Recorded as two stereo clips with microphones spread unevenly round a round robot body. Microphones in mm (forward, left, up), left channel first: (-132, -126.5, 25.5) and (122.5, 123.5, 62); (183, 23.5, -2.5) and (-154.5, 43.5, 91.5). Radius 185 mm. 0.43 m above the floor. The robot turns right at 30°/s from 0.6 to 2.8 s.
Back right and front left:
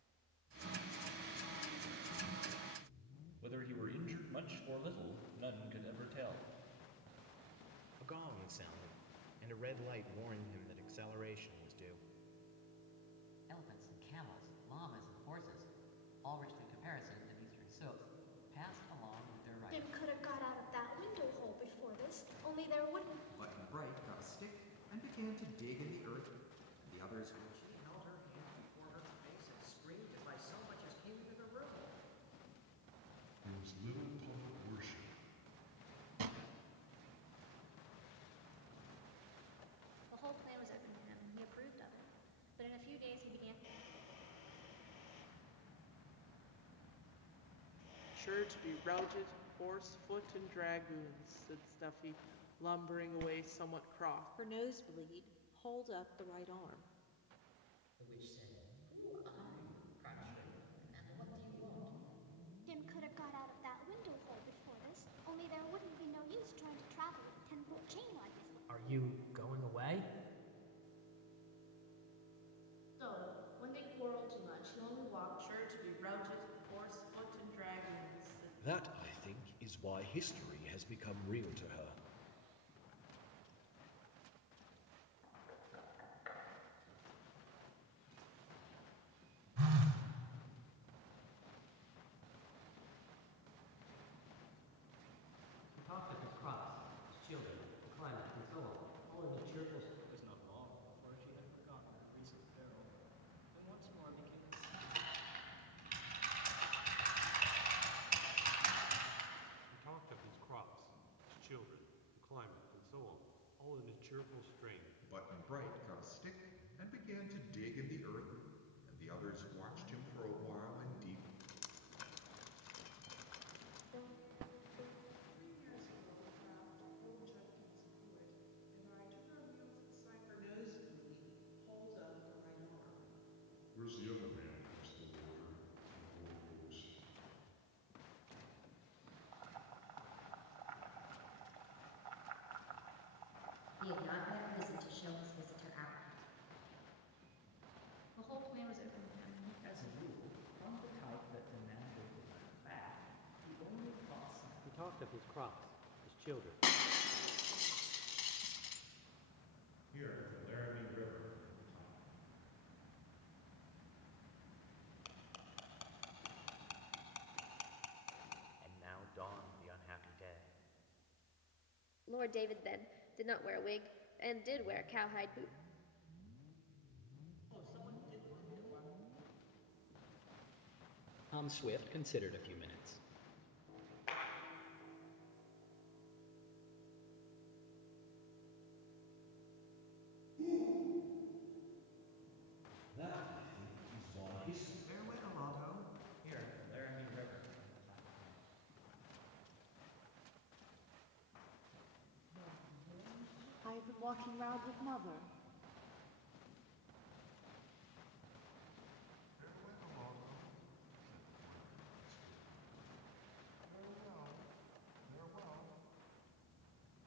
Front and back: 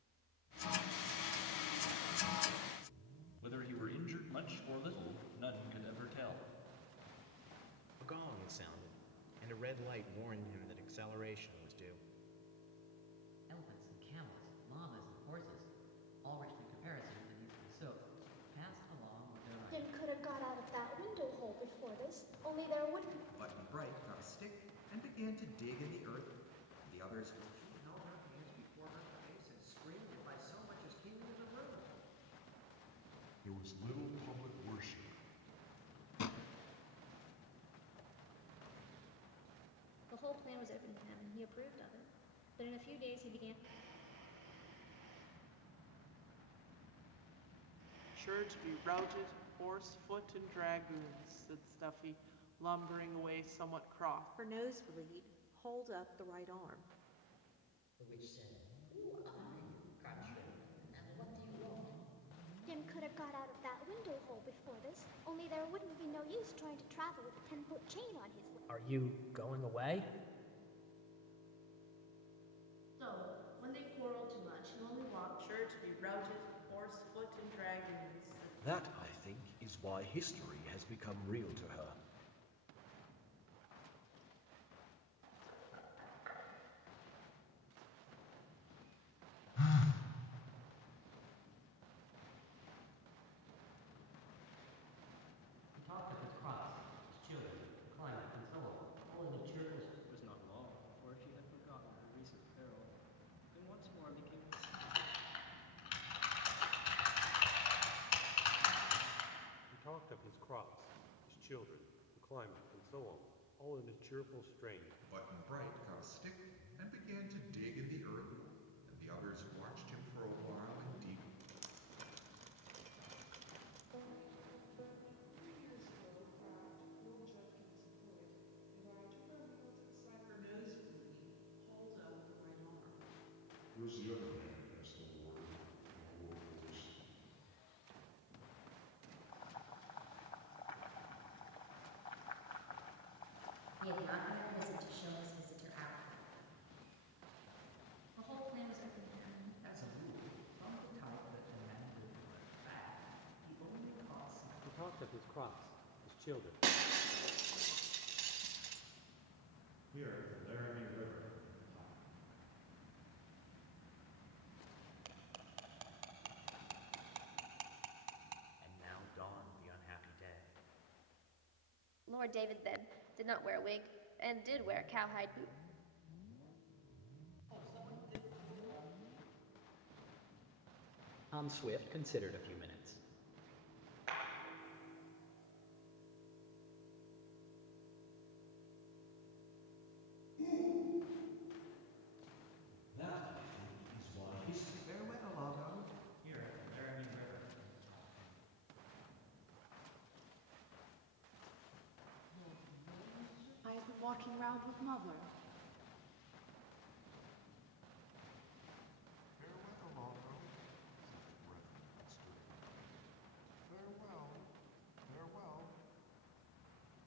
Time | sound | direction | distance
3.4 | a man speaking | 20° right | 2.5 m
8.0 | a man speaking | 110° left | 1.3 m
13.5 | a man speaking | 125° right | 3 m
19.7 | a woman speaking | 95° right | 2 m
23.3 | a man speaking | 55° right | 4 m
27.5 | a man speaking | 125° right | 5 m
33.4 | a man speaking | 10° right | 3.5 m
36.2 | a drawer | 40° left | 1.4 m
40.1 | a woman speaking | 50° left | 1.4 m
43.6 | a drawer | 145° right | 3.5 m
48.2 | a woman speaking | 160° right | 1.0 m
54.4 | a woman speaking | 80° right | 1.0 m
58.0 | a man speaking | 15° left | 9 m
62.7 | a woman speaking | 75° left | 1.1 m
68.7 | a man speaking | 80° left | 1.6 m
73.0 | a woman speaking | 140° right | 5.5 m
75.4 | a woman speaking | straight ahead | 5.5 m
78.6 | a man speaking | 75° right | 1.2 m
85.2 | knocking | 165° right | 5.5 m
89.6 | a phone buzzing | 40° left | 2 m
95.8 | a man speaking | 160° right | 5 m
100.0 | a man speaking | 30° left | 4 m
104.5 | typing on a keyboard | 25° right | 3.5 m
109.7 | a man speaking | 60° left | 2.0 m
115.0 | a man speaking | 175° right | 5 m
121.4 | dripping | 105° right | 1.3 m
123.9 | a piano | 170° left | 3.5 m
125.3 | a woman speaking | 80° right | 7 m
130.3 | a woman speaking | 135° right | 8.5 m
133.8 | a man speaking | 80° right | 6 m
139.3 | boiling | 65° left | 1.7 m
143.8 | a woman speaking | 175° right | 7 m
148.2 | a woman speaking | 160° right | 5.5 m
149.6 | a man speaking | 165° right | 6 m
154.7 | a man speaking | 50° right | 1.0 m
156.6 | breaking glass | 160° right | 1.7 m
159.9 | a man speaking | 105° right | 7.5 m
165.1 | cutlery clinking | 175° left | 2 m
168.6 | a man speaking | 45° right | 2.5 m
172.1 | a woman speaking | 175° right | 0.9 m
177.5 | a microwave | 170° left | 4 m
181.3 | a man speaking | 85° right | 1.1 m
184.1 | a clap | 160° right | 8 m
190.4 | a shout | 25° right | 7.5 m
192.9 | a man speaking | 35° right | 9 m
194.9 | a man speaking | 90° right | 4.5 m
196.2 | a man speaking | 145° right | 7 m
202.3 | a woman speaking | 30° right | 3 m
203.6 | a woman speaking | 130° left | 1.4 m
209.4 | a man speaking | 5° left | 3 m